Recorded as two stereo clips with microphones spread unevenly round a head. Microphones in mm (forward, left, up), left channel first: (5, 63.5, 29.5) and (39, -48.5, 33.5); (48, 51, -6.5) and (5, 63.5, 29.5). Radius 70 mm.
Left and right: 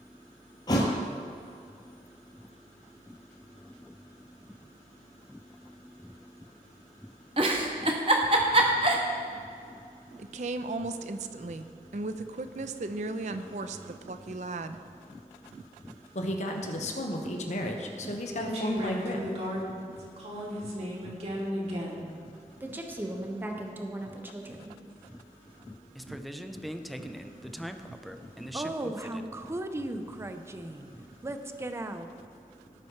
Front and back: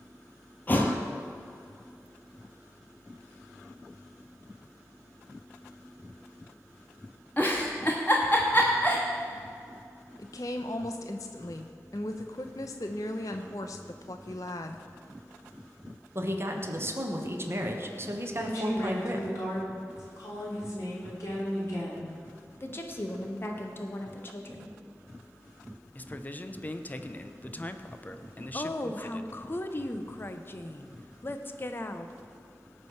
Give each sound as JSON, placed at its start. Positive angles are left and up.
{"t": 0.7, "sound": "a thud", "azimuth_deg": 65, "distance_m": 1.7}
{"t": 7.4, "sound": "a giggle", "azimuth_deg": -120, "distance_m": 0.9}
{"t": 10.2, "sound": "a woman speaking", "azimuth_deg": -55, "distance_m": 0.6}
{"t": 16.1, "sound": "a woman speaking", "azimuth_deg": 125, "distance_m": 1.5}
{"t": 18.4, "sound": "a woman speaking", "azimuth_deg": -45, "distance_m": 3.0}
{"t": 22.6, "sound": "a woman speaking", "azimuth_deg": 0, "distance_m": 1.5}
{"t": 25.9, "sound": "a man speaking", "azimuth_deg": 15, "distance_m": 0.8}
{"t": 28.5, "sound": "a woman speaking", "azimuth_deg": -5, "distance_m": 0.8}